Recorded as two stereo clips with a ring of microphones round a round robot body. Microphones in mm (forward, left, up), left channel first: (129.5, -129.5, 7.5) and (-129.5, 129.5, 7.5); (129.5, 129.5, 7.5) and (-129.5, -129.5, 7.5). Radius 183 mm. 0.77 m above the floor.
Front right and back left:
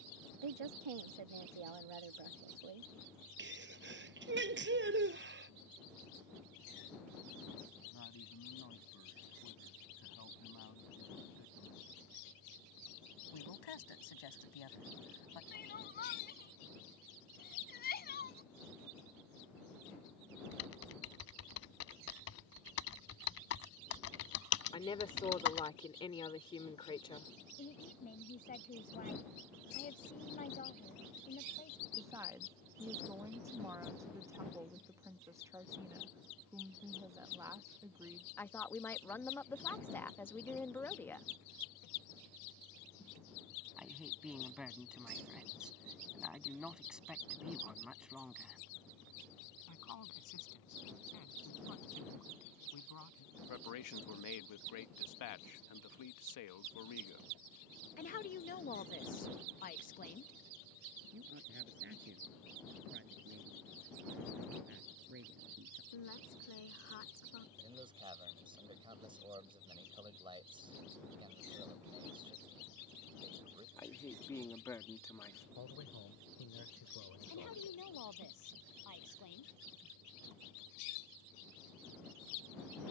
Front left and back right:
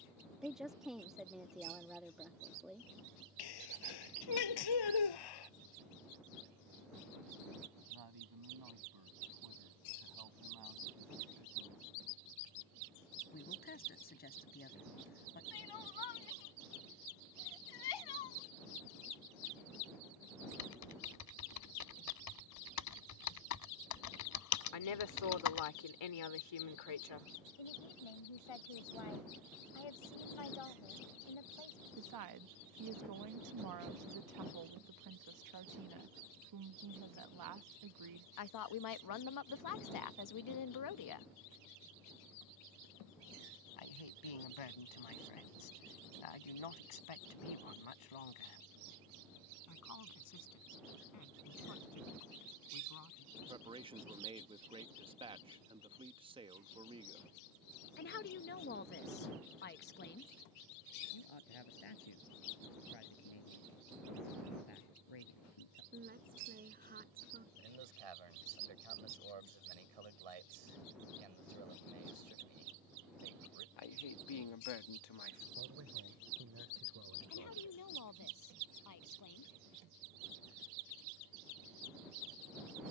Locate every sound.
0.4 s a woman speaking: 135° left
3.4 s a sneeze: 75° left
7.9 s a man speaking: 100° right
13.3 s a woman speaking: 20° right
15.5 s crying: 20° left
20.5 s typing on a keyboard: 5° left
24.7 s a woman speaking: 30° left
27.6 s a woman speaking: 25° left
32.0 s a woman speaking: 145° right
38.4 s a woman speaking: 40° left
43.8 s a man speaking: 45° left
49.7 s a woman speaking: straight ahead
53.4 s a man speaking: 60° right
58.0 s a woman speaking: 5° left
61.1 s a man speaking: 75° left
65.9 s a woman speaking: 70° right
67.6 s a man speaking: 150° right
73.8 s a man speaking: 35° left
75.6 s a man speaking: 85° right
77.3 s a woman speaking: straight ahead